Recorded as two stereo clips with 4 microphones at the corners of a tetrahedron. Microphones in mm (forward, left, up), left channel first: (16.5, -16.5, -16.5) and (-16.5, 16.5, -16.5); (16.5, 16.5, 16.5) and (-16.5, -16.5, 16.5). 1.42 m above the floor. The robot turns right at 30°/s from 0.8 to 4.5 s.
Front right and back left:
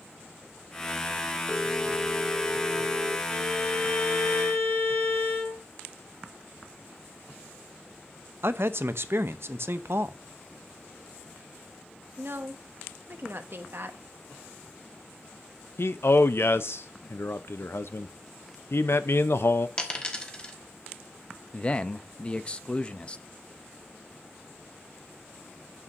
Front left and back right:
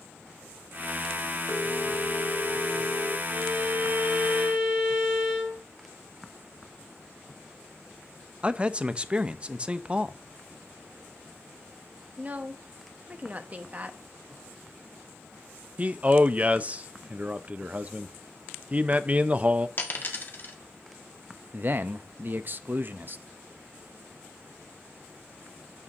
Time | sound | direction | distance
1.5 | a phone ringing | 25° left | 2 m
3.3 | a violin | 100° right | 6 m
8.4 | a man speaking | 165° left | 0.6 m
12.2 | a woman speaking | 175° left | 1.1 m
15.8 | a man speaking | 75° right | 0.6 m
19.8 | a dropped coin | 20° left | 1.4 m
21.5 | a man speaking | 105° right | 0.6 m